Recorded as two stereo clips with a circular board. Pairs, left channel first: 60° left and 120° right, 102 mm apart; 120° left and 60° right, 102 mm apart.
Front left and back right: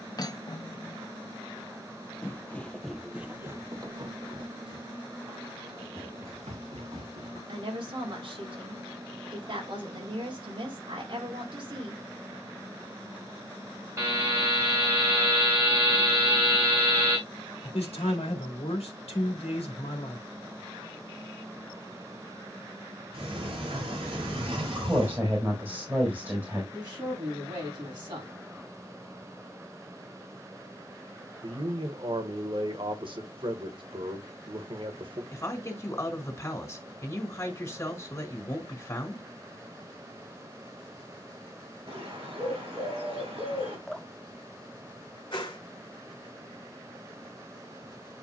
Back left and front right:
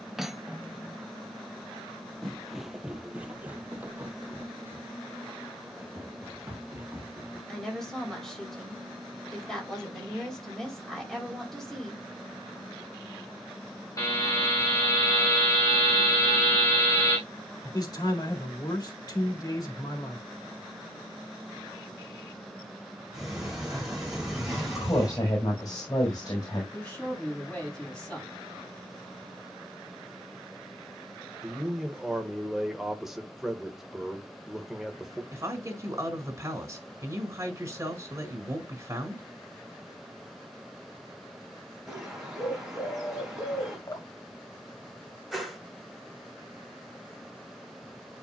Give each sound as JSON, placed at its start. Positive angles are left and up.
{"t": 0.2, "sound": "cutlery clinking", "azimuth_deg": 25, "distance_m": 0.6}
{"t": 2.2, "sound": "footsteps", "azimuth_deg": 35, "distance_m": 1.3}
{"t": 7.5, "sound": "a woman speaking", "azimuth_deg": -155, "distance_m": 3.5}
{"t": 14.0, "sound": "a buzzer", "azimuth_deg": 180, "distance_m": 3.5}
{"t": 17.6, "sound": "a man speaking", "azimuth_deg": 70, "distance_m": 2.0}
{"t": 23.1, "sound": "a sliding door", "azimuth_deg": -145, "distance_m": 4.0}
{"t": 24.6, "sound": "a woman speaking", "azimuth_deg": 175, "distance_m": 4.0}
{"t": 26.7, "sound": "a man speaking", "azimuth_deg": -160, "distance_m": 6.5}
{"t": 31.4, "sound": "a man speaking", "azimuth_deg": -145, "distance_m": 1.4}
{"t": 35.3, "sound": "a woman speaking", "azimuth_deg": -5, "distance_m": 2.0}
{"t": 41.9, "sound": "a bird", "azimuth_deg": -145, "distance_m": 7.5}
{"t": 43.9, "sound": "dripping", "azimuth_deg": 145, "distance_m": 0.8}
{"t": 45.3, "sound": "a whoosh", "azimuth_deg": 30, "distance_m": 1.9}